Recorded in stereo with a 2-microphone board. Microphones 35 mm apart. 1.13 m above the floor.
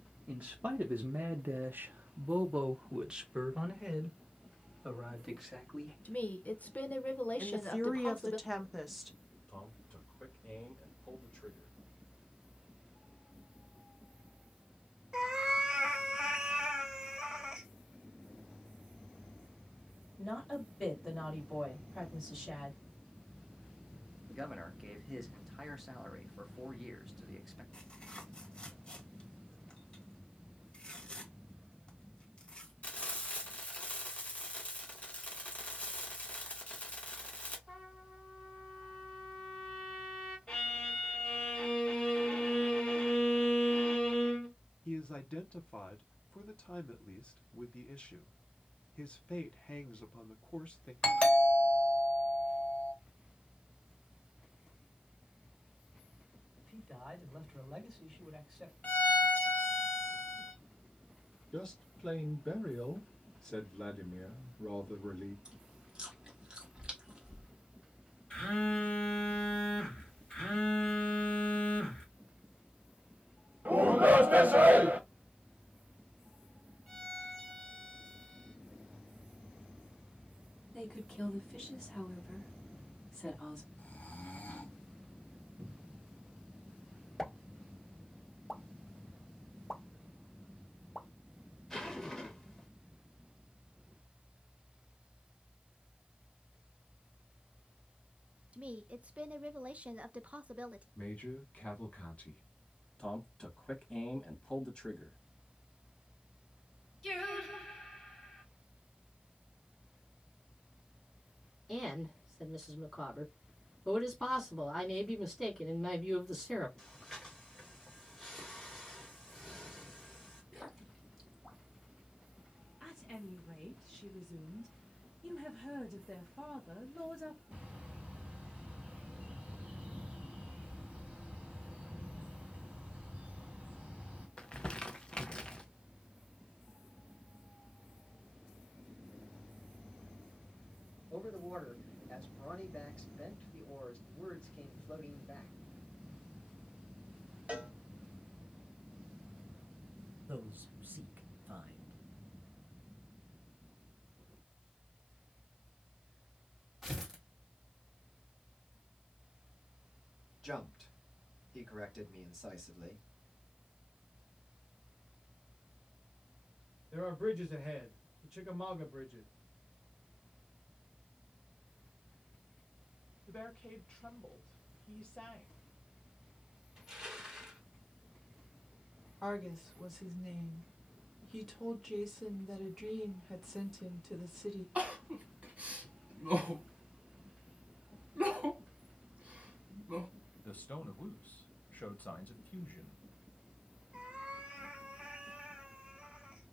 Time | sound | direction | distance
0.3 | a man speaking | 45° right (ahead or behind) | 0.9 m
6.0 | a woman speaking | 50° left (ahead or behind) | 0.7 m
7.4 | a woman speaking | 5° right (ahead or behind) | 0.7 m
9.5 | a man speaking | 30° left (ahead or behind) | 1.6 m
15.1 | a cat meowing | 20° right (ahead or behind) | 0.7 m
20.2 | a woman speaking | 10° left (ahead or behind) | 2.5 m
24.3 | a man speaking | 5° right (ahead or behind) | 1.0 m
27.7 | tearing paper | 25° left (ahead or behind) | 1.1 m
32.8 | frying | 40° left (ahead or behind) | 1.9 m
37.7 | a trumpet | 5° left (ahead or behind) | 2.5 m
40.5 | a violin | 25° left (ahead or behind) | 0.9 m
44.9 | a man speaking | 30° left (ahead or behind) | 0.6 m
51.0 | a doorbell | 25° left (ahead or behind) | 1.1 m
56.6 | a man speaking | 10° right (ahead or behind) | 1.8 m
58.8 | a violin | 50° left (ahead or behind) | 1.2 m
61.5 | a man speaking | 10° left (ahead or behind) | 1.6 m
65.5 | chewing | 25° right (ahead or behind) | 1.2 m
68.3 | a phone buzzing | 25° left (ahead or behind) | 2.5 m
73.7 | a shout | 55° right (ahead or behind) | 0.9 m
76.9 | a violin | 10° left (ahead or behind) | 1.8 m
80.7 | a woman speaking | 15° left (ahead or behind) | 1.7 m
83.8 | snoring | 55° left (ahead or behind) | 1.1 m
85.6 | a cupboard door | 50° right (ahead or behind) | 0.8 m
87.2 | a pop | 10° left (ahead or behind) | 0.6 m
91.7 | a zipper | 5° left (ahead or behind) | 1.3 m
98.5 | a woman speaking | 40° right (ahead or behind) | 0.6 m
101.0 | a man speaking | 45° left (ahead or behind) | 1.4 m
103.0 | a man speaking | 15° left (ahead or behind) | 1.4 m
107.0 | singing | 5° left (ahead or behind) | 2.5 m
111.7 | a woman speaking | centre (ahead or behind) | 2.5 m
116.8 | breathing | 10° left (ahead or behind) | 2.5 m
120.5 | a splash | 5° right (ahead or behind) | 1.6 m
122.8 | a woman speaking | centre (ahead or behind) | 0.8 m
127.5 | a bird | 35° right (ahead or behind) | 2.0 m
134.4 | crumpling | 25° left (ahead or behind) | 0.6 m
141.1 | a man speaking | 25° left (ahead or behind) | 2 m
147.5 | a cowbell | 40° right (ahead or behind) | 1.1 m
150.3 | a man speaking | 65° right (ahead or behind) | 0.8 m
156.8 | tearing paper | 10° right (ahead or behind) | 1.4 m
160.4 | a man speaking | 5° left (ahead or behind) | 2.5 m
166.9 | a man speaking | 10° right (ahead or behind) | 1.2 m
173.3 | a woman speaking | 25° left (ahead or behind) | 1.0 m
176.8 | crushing | 20° right (ahead or behind) | 1.3 m
179.2 | a woman speaking | centre (ahead or behind) | 1.5 m
184.8 | crying | 35° right (ahead or behind) | 2 m
190.4 | a man speaking | 50° left (ahead or behind) | 1.0 m
193.9 | a cat meowing | 25° right (ahead or behind) | 1.2 m